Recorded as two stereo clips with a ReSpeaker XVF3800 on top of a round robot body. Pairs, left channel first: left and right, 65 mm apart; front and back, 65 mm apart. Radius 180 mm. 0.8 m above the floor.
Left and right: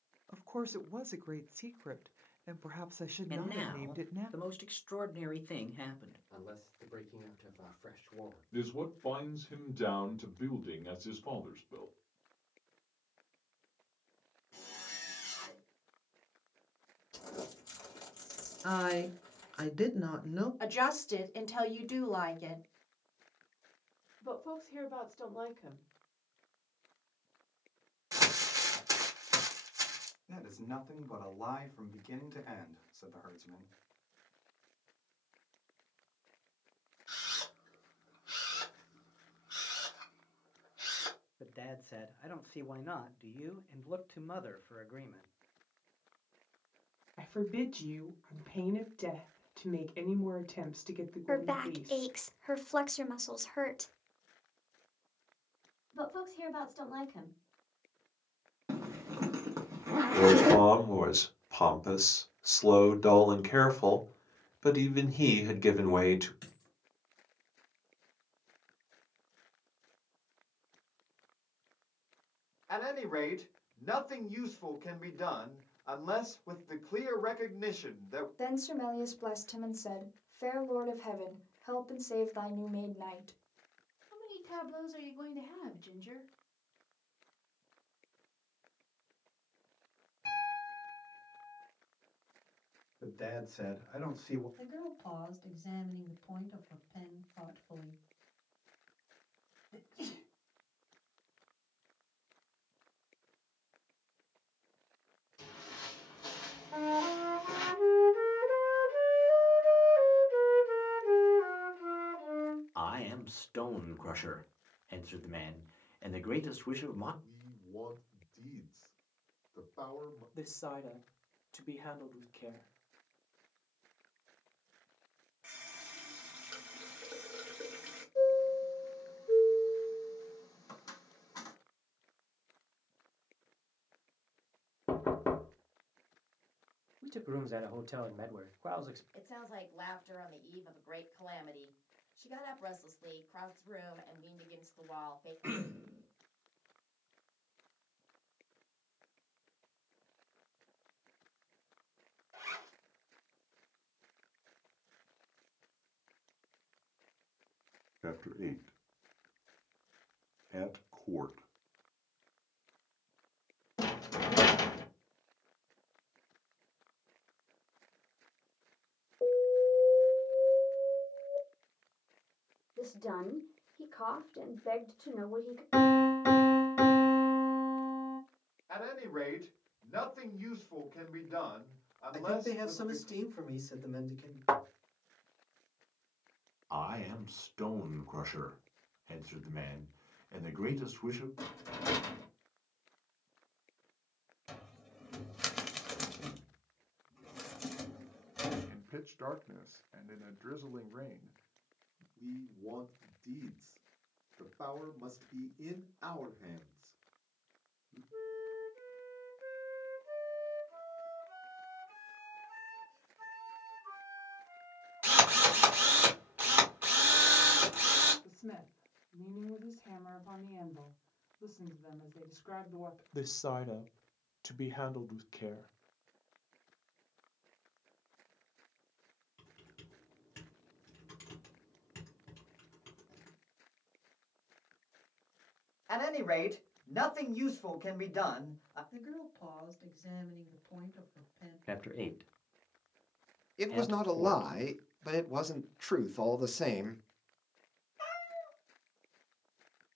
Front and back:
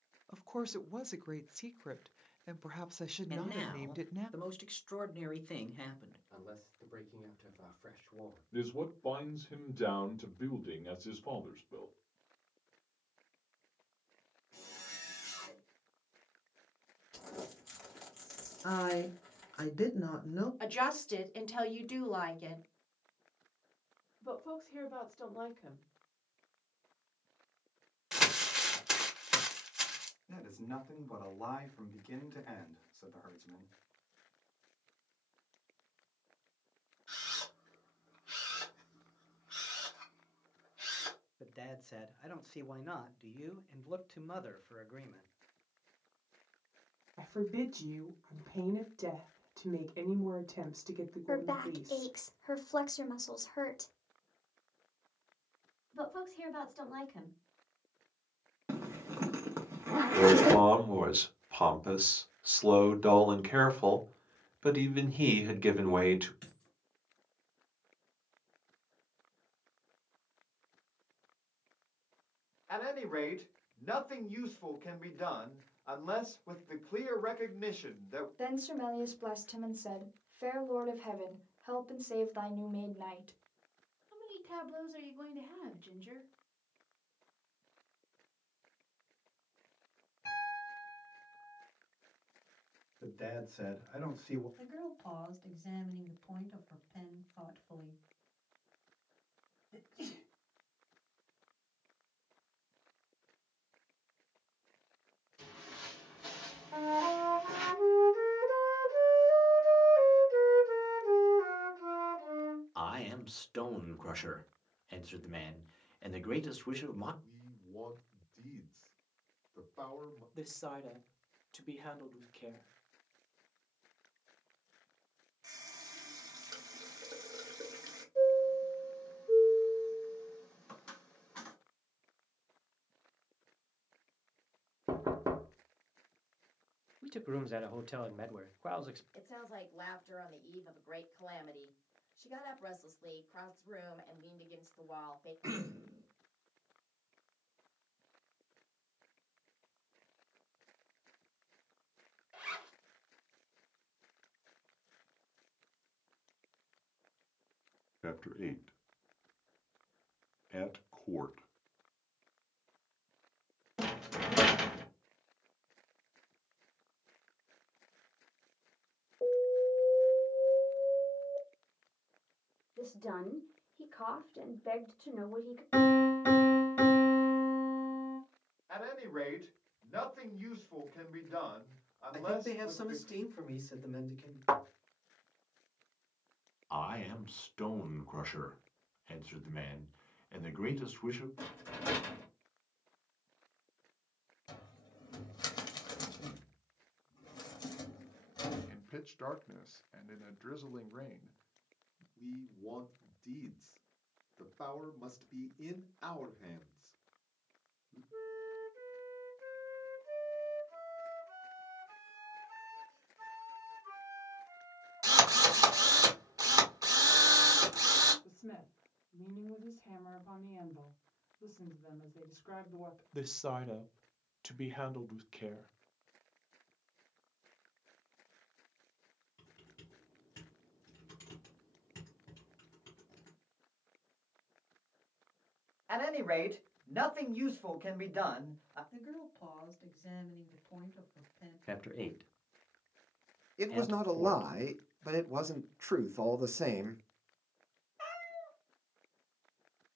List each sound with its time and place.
0.3 s a woman speaking: 100° right, 0.5 m
3.3 s a man speaking: 55° left, 0.8 m
6.3 s a man speaking: 80° left, 2.5 m
8.5 s a man speaking: 50° left, 1.7 m
14.5 s a zipper: 45° left, 1.7 m
17.1 s crumpling: 85° left, 1.8 m
18.6 s a woman speaking: 10° right, 0.9 m
20.6 s a woman speaking: 65° left, 1.2 m
24.2 s a woman speaking: 80° left, 2.0 m
28.1 s crumpling: 95° right, 1.2 m
30.3 s a man speaking: 70° left, 1.6 m
37.1 s a camera shutter: 80° left, 0.5 m
41.4 s a man speaking: 75° left, 0.7 m
47.2 s a woman speaking: 165° left, 1.1 m
51.3 s a woman speaking: 10° left, 0.7 m
55.9 s a woman speaking: 80° left, 2.5 m
58.7 s a zipper: 130° right, 0.5 m
60.1 s a man speaking: 120° left, 1.1 m
66.4 s a dropped coin: 75° left, 1.5 m
72.7 s a man speaking: 65° left, 1.4 m
78.4 s a woman speaking: 120° left, 1.2 m
84.1 s a woman speaking: 115° left, 0.9 m
90.2 s a piano: 60° left, 1.8 m
93.0 s a man speaking: 95° left, 1.8 m
94.6 s a woman speaking: 85° left, 2.5 m
99.7 s a sneeze: 55° left, 1.9 m
105.4 s footsteps: 85° left, 2.5 m; by 107.7 s 95° left, 1.3 m
106.7 s a flute: 150° right, 1.2 m
112.8 s a man speaking: 85° left, 1.2 m
117.2 s a man speaking: 80° left, 1.8 m
120.3 s a woman speaking: 90° left, 1.2 m
125.4 s a running tap: 160° right, 1.0 m
128.2 s a chime: 75° left, 1.5 m
134.9 s knocking: 145° left, 0.8 m
137.0 s a man speaking: 105° right, 0.5 m
139.1 s a woman speaking: 50° left, 1.7 m
145.4 s throat clearing: 145° right, 1.0 m
152.3 s a zipper: 110° right, 1.2 m
158.0 s a man speaking: 75° right, 0.6 m
163.8 s a rattle: 95° left, 0.9 m
169.2 s an alarm: 55° left, 1.6 m
172.8 s a woman speaking: 80° left, 1.9 m
175.7 s a piano: 50° left, 1.6 m
178.7 s a man speaking: 90° left, 2.0 m
182.1 s a man speaking: 65° left, 2 m
184.5 s a thud: 140° right, 0.5 m
186.7 s a man speaking: 70° right, 1.3 m
191.4 s a rattle: 60° left, 2.5 m
194.5 s a cupboard door: 5° left, 0.7 m
198.7 s a man speaking: 75° right, 0.8 m
202.2 s a man speaking: 95° right, 1.1 m
208.1 s a flute: 135° right, 0.5 m
215.0 s a drill: 150° right, 1.1 m
218.2 s a woman speaking: 55° left, 2.5 m
223.1 s a woman speaking: 100° left, 0.6 m
229.4 s typing on a keyboard: 55° left, 0.7 m
235.9 s a man speaking: 120° left, 1.3 m
238.9 s a woman speaking: 55° left, 2.5 m
241.7 s a man speaking: 50° left, 0.9 m
243.6 s a man speaking: straight behind, 0.7 m
248.0 s a cat meowing: 90° left, 1.6 m